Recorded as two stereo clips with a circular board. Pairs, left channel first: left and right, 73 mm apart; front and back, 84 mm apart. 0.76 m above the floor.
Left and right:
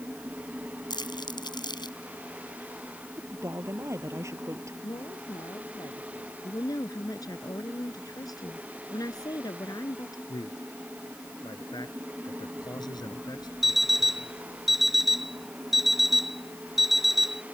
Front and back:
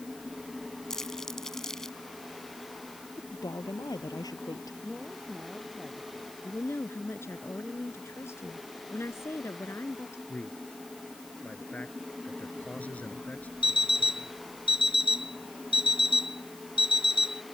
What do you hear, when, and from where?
0.9 s crumpling: 85° left
3.2 s a woman speaking: 40° right
4.8 s a woman speaking: 90° left
6.4 s a woman speaking: 60° left
10.3 s a man speaking: 70° left
13.6 s an alarm clock: straight ahead